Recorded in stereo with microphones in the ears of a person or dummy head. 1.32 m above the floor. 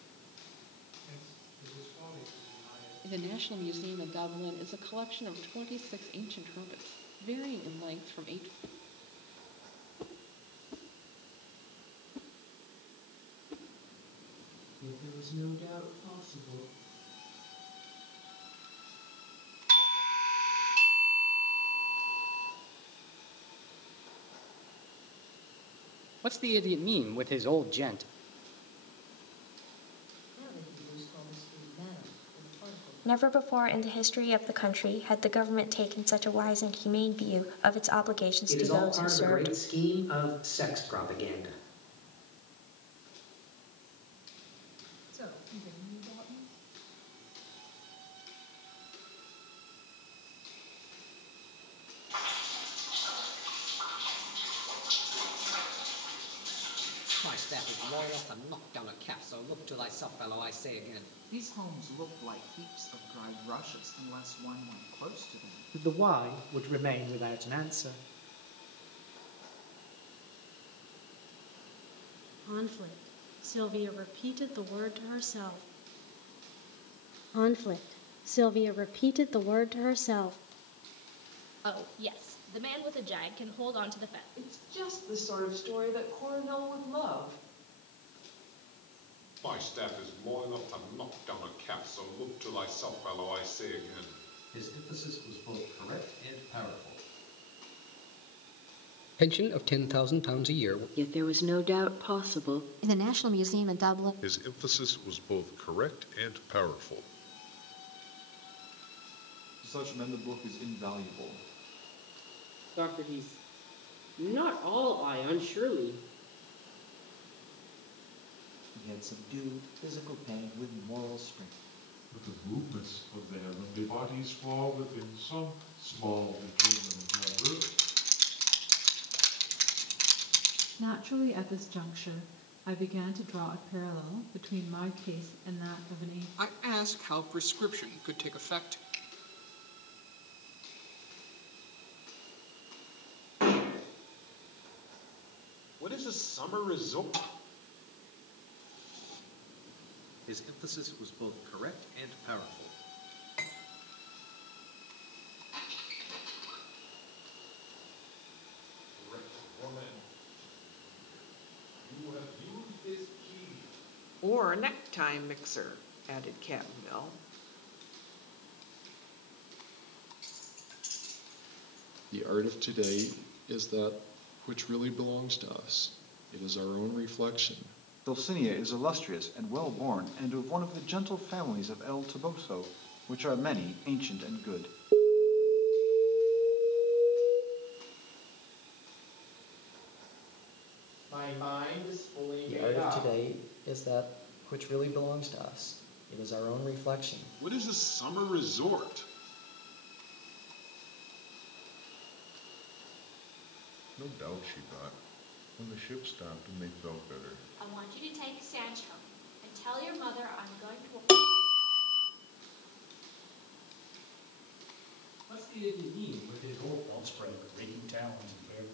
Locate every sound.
1.0 s a man speaking: centre (ahead or behind), 9.5 m
3.0 s a woman speaking: 40° right (ahead or behind), 1.4 m
8.6 s a whoosh: centre (ahead or behind), 1.2 m
14.8 s a woman speaking: 35° left (ahead or behind), 7.5 m
19.7 s a doorbell: 50° right (ahead or behind), 0.8 m
26.2 s a man speaking: 25° right (ahead or behind), 0.8 m
30.4 s a woman speaking: 30° left (ahead or behind), 3.5 m
33.0 s a woman speaking: 65° left (ahead or behind), 0.9 m
38.5 s a man speaking: 30° left (ahead or behind), 3 m
45.1 s a woman speaking: 45° right (ahead or behind), 4.5 m
52.1 s dripping: 20° right (ahead or behind), 3 m
57.2 s a man speaking: 80° right, 1.7 m
61.3 s a woman speaking: 65° right (ahead or behind), 1.6 m
65.7 s a man speaking: 40° right (ahead or behind), 1.3 m
72.5 s a woman speaking: 80° right, 1.6 m
77.3 s a woman speaking: 45° left (ahead or behind), 0.6 m
81.6 s a woman speaking: 75° right (ahead or behind), 1.0 m
84.4 s a woman speaking: 15° right (ahead or behind), 6.5 m
89.4 s a man speaking: 15° left (ahead or behind), 5.5 m
94.5 s a man speaking: 35° left (ahead or behind), 7 m
99.2 s a man speaking: 55° left (ahead or behind), 0.7 m
101.0 s a woman speaking: 15° right (ahead or behind), 0.9 m
102.8 s a woman speaking: 60° right (ahead or behind), 0.5 m
104.2 s a man speaking: 50° left (ahead or behind), 0.8 m
109.6 s a man speaking: 15° right (ahead or behind), 2.5 m
112.8 s a man speaking: 55° right (ahead or behind), 2 m
118.8 s a man speaking: 10° right (ahead or behind), 2 m
122.1 s a man speaking: 30° left (ahead or behind), 10 m
126.6 s crushing: 75° right (ahead or behind), 2.5 m
130.8 s a woman speaking: 85° right, 1.4 m
136.4 s a man speaking: 70° right (ahead or behind), 1.4 m
138.9 s a finger snap: 90° right, 2.5 m
143.4 s hammering: 30° right (ahead or behind), 4 m
145.8 s a man speaking: 30° left (ahead or behind), 2.5 m
147.1 s a thud: 45° right (ahead or behind), 5 m
150.3 s a man speaking: 55° right (ahead or behind), 2.0 m
153.4 s cutlery clinking: 10° left (ahead or behind), 3.5 m
155.5 s a squeak: centre (ahead or behind), 6 m
158.9 s a man speaking: 20° left (ahead or behind), 6.5 m
164.2 s a woman speaking: 45° left (ahead or behind), 1.4 m
170.2 s keys jangling: centre (ahead or behind), 6 m
172.1 s a man speaking: 65° right (ahead or behind), 1.5 m
178.1 s a man speaking: centre (ahead or behind), 1.7 m
184.9 s an alarm: 30° right (ahead or behind), 1.2 m
191.1 s a woman speaking: 15° left (ahead or behind), 8 m
192.5 s a man speaking: 50° left (ahead or behind), 1.6 m
197.4 s a man speaking: 80° right, 2.5 m
204.0 s a man speaking: 15° right (ahead or behind), 2.5 m
207.6 s a woman speaking: 10° right (ahead or behind), 5 m
211.1 s a bell: 5° left (ahead or behind), 1.1 m
215.3 s a man speaking: 35° left (ahead or behind), 7 m
216.9 s a man speaking: 35° right (ahead or behind), 6 m